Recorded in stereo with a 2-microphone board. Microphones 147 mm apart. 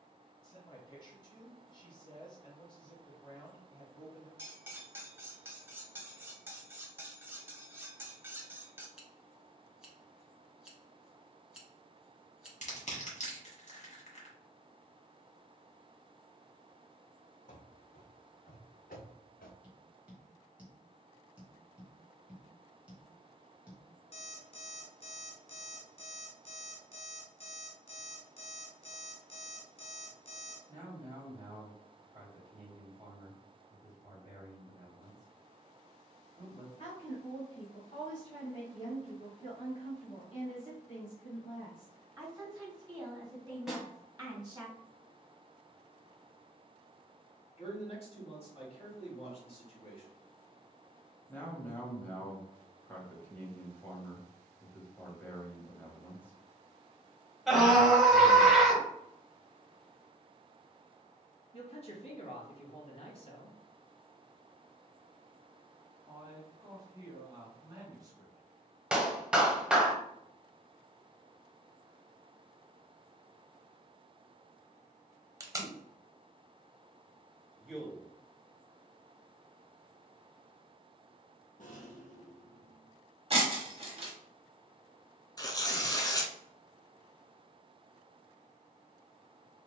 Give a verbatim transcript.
sent my picture to, she says, and looks as if the ground had opened. Now, now, now, cried the Canadian farmer with his barbarian benevolence. How can old people always try to make young people feel uncomfortable and as if things couldn't last? I sometimes feel as if they must, and shall. During the next two months, I carefully watched the situation. Now, now, now, cried the Canadian farmer with his barbarian benevolence. You'll cut your finger off if you hold the knife so. I've got here a manuscript. You.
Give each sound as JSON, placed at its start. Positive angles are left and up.
{"t": 0.4, "sound": "a man speaking", "side_deg": 30, "distance_m": 1.6}
{"t": 4.4, "sound": "cutlery clinking", "side_deg": -15, "distance_m": 0.7}
{"t": 9.0, "sound": "scissors", "side_deg": -5, "distance_m": 1.4}
{"t": 12.6, "sound": "crushing", "side_deg": 55, "distance_m": 1.4}
{"t": 17.5, "sound": "running footsteps", "side_deg": 60, "distance_m": 0.7}
{"t": 19.6, "sound": "tapping", "side_deg": -10, "distance_m": 1.6}
{"t": 24.1, "sound": "an alarm clock", "side_deg": 45, "distance_m": 0.8}
{"t": 30.7, "sound": "a man speaking", "side_deg": -30, "distance_m": 1.5}
{"t": 36.8, "sound": "a woman speaking", "side_deg": 35, "distance_m": 1.2}
{"t": 42.2, "sound": "a woman speaking", "side_deg": -25, "distance_m": 1.5}
{"t": 43.7, "sound": "a snare drum", "side_deg": 0, "distance_m": 1.1}
{"t": 47.6, "sound": "a man speaking", "side_deg": 45, "distance_m": 2.0}
{"t": 51.3, "sound": "a man speaking", "side_deg": 15, "distance_m": 1.3}
{"t": 57.5, "sound": "a scream", "side_deg": 0, "distance_m": 1.3}
{"t": 61.5, "sound": "a man speaking", "side_deg": 45, "distance_m": 1.5}
{"t": 66.1, "sound": "a man speaking", "side_deg": -25, "distance_m": 1.6}
{"t": 68.9, "sound": "a clap", "side_deg": -5, "distance_m": 0.7}
{"t": 75.4, "sound": "tape being pulled", "side_deg": -20, "distance_m": 0.7}
{"t": 77.6, "sound": "a man speaking", "side_deg": 0, "distance_m": 1.2}
{"t": 81.6, "sound": "a rattle", "side_deg": 65, "distance_m": 1.4}
{"t": 83.3, "sound": "breaking glass", "side_deg": -40, "distance_m": 1.0}
{"t": 85.4, "sound": "tearing paper", "side_deg": 25, "distance_m": 0.6}